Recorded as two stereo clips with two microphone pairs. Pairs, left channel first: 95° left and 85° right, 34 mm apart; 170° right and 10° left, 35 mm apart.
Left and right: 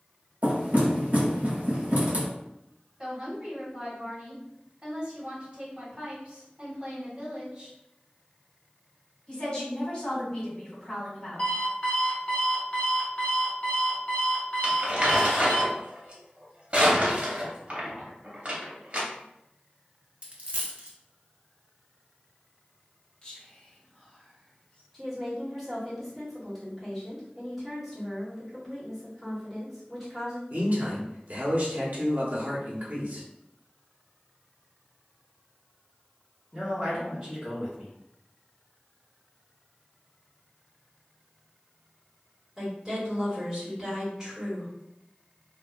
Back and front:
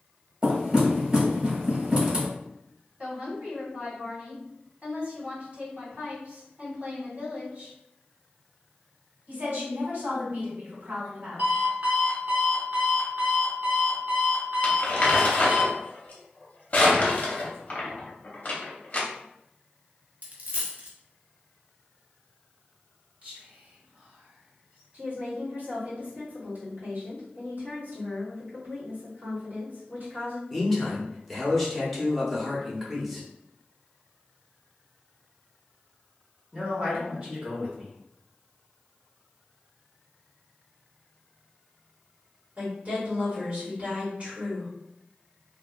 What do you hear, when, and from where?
0.4 s knocking: 50° right, 1.0 m
3.0 s a woman speaking: 30° right, 1.7 m
9.3 s a woman speaking: 35° left, 1.7 m
11.4 s an alarm clock: 45° left, 0.9 m
14.6 s crumpling: 135° right, 0.8 m
20.2 s a dropped coin: 30° right, 0.6 m
23.2 s whispering: 40° left, 1.7 m
24.9 s a woman speaking: 10° left, 1.5 m
30.5 s a man speaking: 80° right, 0.9 m
36.5 s a man speaking: 35° right, 1.4 m
42.6 s a woman speaking: 15° right, 1.6 m